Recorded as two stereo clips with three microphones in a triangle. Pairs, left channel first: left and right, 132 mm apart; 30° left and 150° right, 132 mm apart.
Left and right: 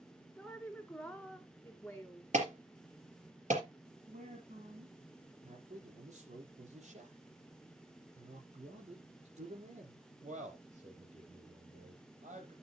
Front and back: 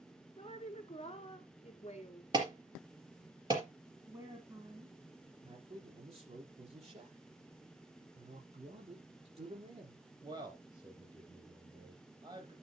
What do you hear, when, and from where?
0.4 s a woman speaking: 10° left, 2 m
2.3 s an alarm: 100° right, 4 m
4.1 s a woman speaking: 85° right, 3.5 m
5.4 s a man speaking: 115° right, 5.5 m
10.2 s a man speaking: 100° right, 4.5 m